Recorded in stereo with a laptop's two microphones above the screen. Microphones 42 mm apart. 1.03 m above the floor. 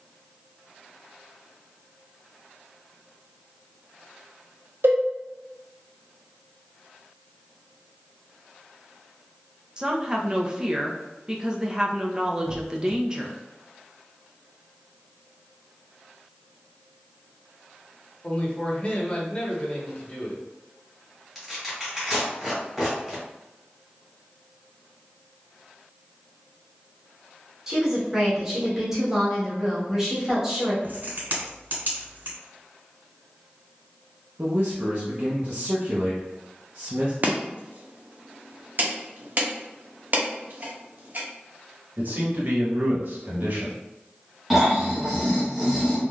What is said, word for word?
Some have no fear because they have no knowledge of the danger. Only for him, I've never been able to do it. She was afraid that she had been too long in the room where she felt sure. The whisper is beginning to circulate. Smith. It seemed to be in ruinous condition.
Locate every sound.
4.8 s a cowbell: 70° right (ahead or behind), 0.7 m
9.8 s a woman speaking: 20° right (ahead or behind), 0.6 m
12.5 s a squeak: 10° left (ahead or behind), 1.6 m
18.2 s a man speaking: 30° left (ahead or behind), 1.1 m
21.4 s tearing paper: centre (ahead or behind), 1.8 m
27.7 s a woman speaking: 10° right (ahead or behind), 1.1 m
30.8 s a crack: 60° right (ahead or behind), 1.8 m
34.4 s a man speaking: 55° right (ahead or behind), 0.5 m
37.2 s chopping: 45° right (ahead or behind), 0.7 m
42.0 s a man speaking: 50° right (ahead or behind), 0.9 m
44.5 s snoring: 5° right (ahead or behind), 0.7 m